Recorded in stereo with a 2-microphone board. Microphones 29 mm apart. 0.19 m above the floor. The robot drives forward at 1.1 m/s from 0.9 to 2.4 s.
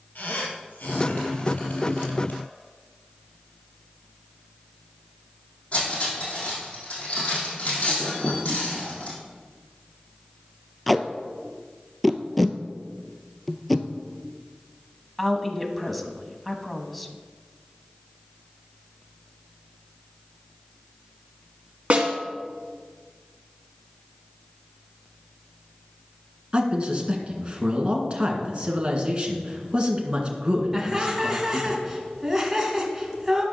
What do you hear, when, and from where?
0.1 s a squeak: 75° left (ahead or behind), 3 m; by 2.4 s 60° left (ahead or behind), 3 m
5.7 s cutlery clinking: 45° left (ahead or behind), 4.5 m
10.9 s tape being pulled: 5° left (ahead or behind), 0.7 m
15.2 s a woman speaking: centre (ahead or behind), 1.0 m
21.9 s a snare drum: 50° right (ahead or behind), 2 m
26.5 s a man speaking: 35° right (ahead or behind), 1.7 m
30.7 s laughter: 20° right (ahead or behind), 1.3 m